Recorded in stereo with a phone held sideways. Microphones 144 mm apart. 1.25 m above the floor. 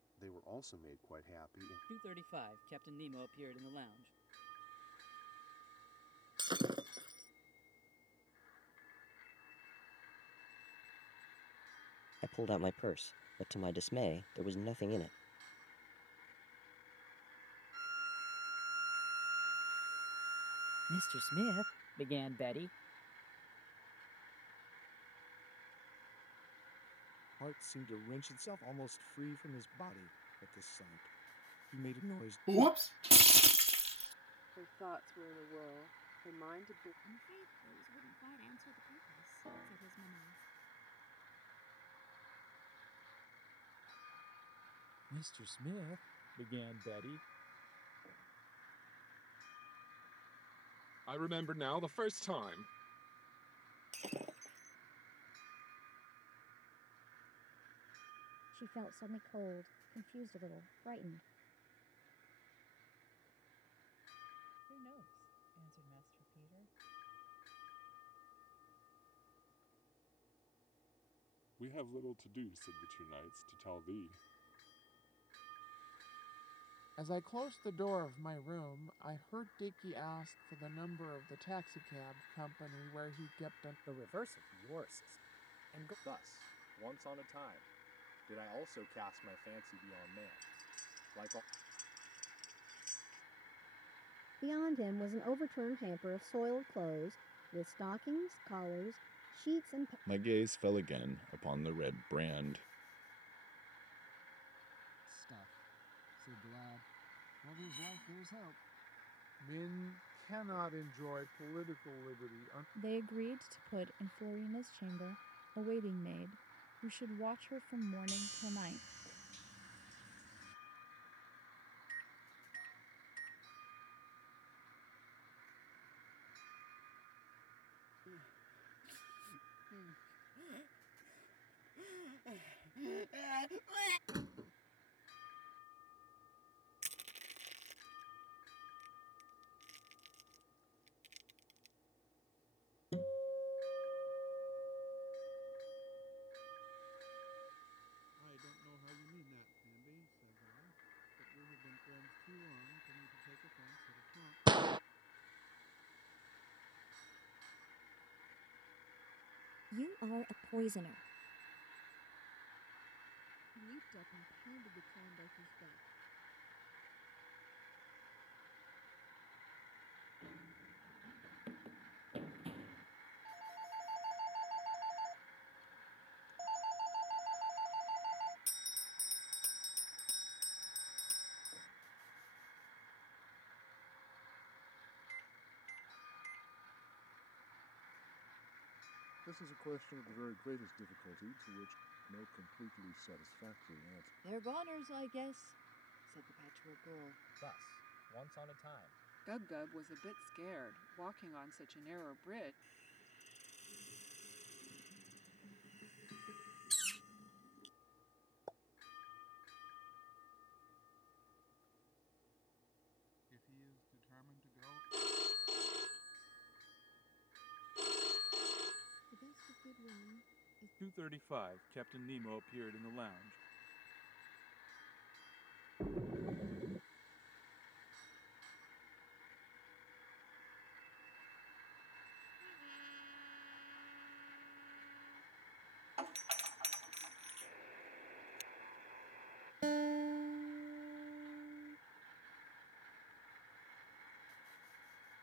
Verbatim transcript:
They were also made quite happy. two thirty-five, Captain Nemo appeared in the lounge. I pulled out my purse, but to my dismay, there was nothing in it. Mister Smith, began Betty. Heart seemed to wrench itself almost free from his body at this sight. He made a noise. Whoops! Her thoughts were in a whirl. Her mind had been... I'm afraid those wouldn't quite answer the purpose, said his mamma. Mister Smith, began Betty. I remember now the first time. She felt suddenly cold, confused a little, frightened. Who knows? Answered Master Peter. We have little to do, said the two knights, to tell thee. As I closed the door of my room, I heard Dickie ask for the number of the taxicab company where he kept an... The reverse of your system. And go thus, once on a time, did I also cast my fancy beyond man. Like all... Beyond him was an overturned hamper of soiled clothes, with stockings, collars, sheets, and... My gaze fell again upon the red brand. Stuff. So glad. While there's life, there's hope. Men cannot enjoy political liberty. Un- they agreed to put in Florina's chamber a waiting maid who should watch her from morning till night. You are a poisoner. He leaped up and pounded the Klondike's back. This is a question of the very greatest difficulty, to which no completely satisfactory answer. They're goners, I guess, said the Patchwork Girl. Thus, once on a time. Gub-Gub was a bit scared, walking on such a narrow bridge. If he is determined to go... The best of good women is... two thirty-five, Captain Nemo appeared in the lounge.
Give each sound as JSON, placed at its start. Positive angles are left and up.
{"t": 0.2, "sound": "a man speaking", "side_deg": 25}
{"t": 1.9, "sound": "a man speaking", "side_deg": -70}
{"t": 6.4, "sound": "breaking glass", "side_deg": -35}
{"t": 12.2, "sound": "a man speaking", "side_deg": 55}
{"t": 17.7, "sound": "a violin", "side_deg": -25}
{"t": 20.9, "sound": "a man speaking", "side_deg": 15}
{"t": 27.4, "sound": "a man speaking", "side_deg": 50}
{"t": 32.5, "sound": "breaking glass", "side_deg": -45}
{"t": 34.6, "sound": "a woman speaking", "side_deg": -10}
{"t": 37.0, "sound": "a woman speaking", "side_deg": 55}
{"t": 39.5, "sound": "a piano", "side_deg": -30}
{"t": 45.1, "sound": "a man speaking", "side_deg": -35}
{"t": 51.1, "sound": "a man speaking", "side_deg": -5}
{"t": 53.9, "sound": "breaking glass", "side_deg": -55}
{"t": 58.5, "sound": "a woman speaking", "side_deg": -70}
{"t": 64.7, "sound": "a woman speaking", "side_deg": -65}
{"t": 71.6, "sound": "a man speaking", "side_deg": 65}
{"t": 77.0, "sound": "a woman speaking", "side_deg": 30}
{"t": 83.9, "sound": "a man speaking", "side_deg": -20}
{"t": 86.0, "sound": "a man speaking", "side_deg": -25}
{"t": 90.4, "sound": "cutlery clinking", "side_deg": -75}
{"t": 94.4, "sound": "a woman speaking", "side_deg": -30}
{"t": 100.1, "sound": "a man speaking", "side_deg": -70}
{"t": 105.1, "sound": "a man speaking", "side_deg": -35}
{"t": 107.5, "sound": "cutlery clinking", "side_deg": 10}
{"t": 109.4, "sound": "a man speaking", "side_deg": -25}
{"t": 112.8, "sound": "a woman speaking", "side_deg": -85}
{"t": 118.1, "sound": "a chime", "side_deg": -60}
{"t": 121.9, "sound": "a microwave", "side_deg": 75}
{"t": 128.1, "sound": "crying", "side_deg": -75}
{"t": 134.1, "sound": "a door slam", "side_deg": -30}
{"t": 136.8, "sound": "crushing", "side_deg": -55}
{"t": 142.9, "sound": "a guitar", "side_deg": 45}
{"t": 148.2, "sound": "a man speaking", "side_deg": -60}
{"t": 154.5, "sound": "a gunshot", "side_deg": -35}
{"t": 159.7, "sound": "a woman speaking", "side_deg": -85}
{"t": 163.6, "sound": "a woman speaking", "side_deg": 80}
{"t": 170.2, "sound": "running footsteps", "side_deg": -55}
{"t": 173.2, "sound": "a phone ringing", "side_deg": -50}
{"t": 178.5, "sound": "a bell", "side_deg": 55}
{"t": 185.1, "sound": "a microwave", "side_deg": 55}
{"t": 189.3, "sound": "a man speaking", "side_deg": 25}
{"t": 194.2, "sound": "a woman speaking", "side_deg": -60}
{"t": 197.4, "sound": "a man speaking", "side_deg": 30}
{"t": 199.3, "sound": "a woman speaking", "side_deg": -5}
{"t": 202.6, "sound": "a hiss", "side_deg": 60}
{"t": 206.7, "sound": "a bird", "side_deg": 0}
{"t": 208.5, "sound": "a pop", "side_deg": -30}
{"t": 213.3, "sound": "a man speaking", "side_deg": 10}
{"t": 214.9, "sound": "a phone ringing", "side_deg": -50}
{"t": 219.1, "sound": "a woman speaking", "side_deg": 75}
{"t": 220.8, "sound": "a man speaking", "side_deg": -15}
{"t": 225.8, "sound": "a splash", "side_deg": -35}
{"t": 232.4, "sound": "a trumpet", "side_deg": -85}
{"t": 236.0, "sound": "a doorbell", "side_deg": -50}
{"t": 237.4, "sound": "a buzzer", "side_deg": -75}
{"t": 239.6, "sound": "a guitar", "side_deg": -80}